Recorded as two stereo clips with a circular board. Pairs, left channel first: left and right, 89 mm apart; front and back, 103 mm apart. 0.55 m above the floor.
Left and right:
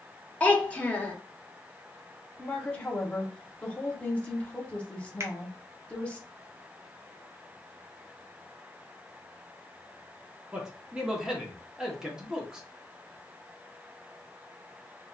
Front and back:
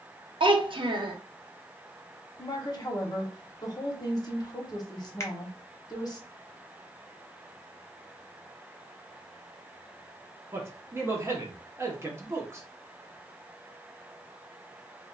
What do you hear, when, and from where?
0.4 s a child speaking: 160° left, 0.8 m
2.4 s a woman speaking: 20° left, 0.8 m
5.2 s a finger snap: 50° right, 0.7 m
10.5 s a man speaking: 165° right, 0.8 m